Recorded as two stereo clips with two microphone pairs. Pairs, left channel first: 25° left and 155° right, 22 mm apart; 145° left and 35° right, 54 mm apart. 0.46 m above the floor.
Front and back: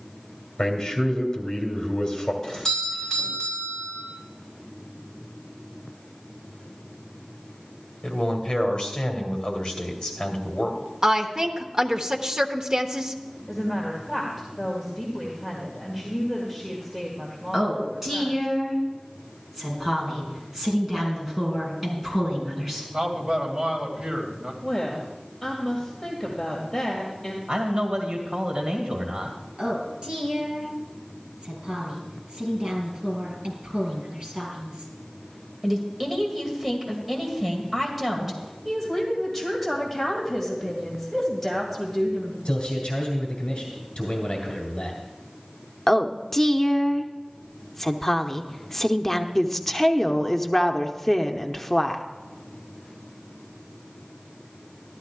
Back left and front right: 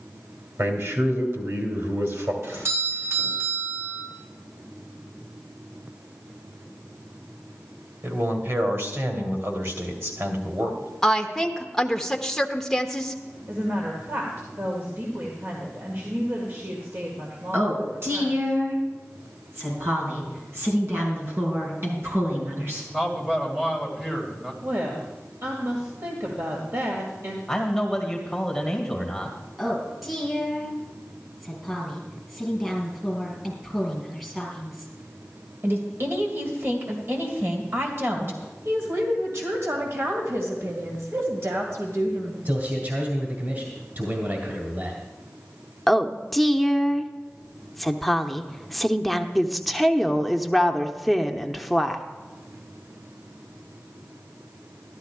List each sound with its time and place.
0.6 s a man speaking: 20° right, 2.5 m
2.4 s a doorbell: 40° right, 5 m
8.0 s a man speaking: 15° right, 2.5 m
11.0 s a woman speaking: 140° right, 1.1 m
13.5 s a woman speaking: 60° right, 2 m
17.5 s a woman speaking: 70° right, 5 m
22.9 s a man speaking: 105° right, 2.5 m
24.6 s a woman speaking: 45° right, 1.9 m
27.5 s a man speaking: 130° right, 2.5 m
29.6 s a woman speaking: 120° right, 4.5 m
35.6 s a woman speaking: 70° right, 2.5 m
38.6 s a woman speaking: 55° right, 2 m
42.5 s a man speaking: 5° right, 2 m
45.9 s a woman speaking: 70° left, 0.7 m
49.4 s a woman speaking: 65° left, 0.7 m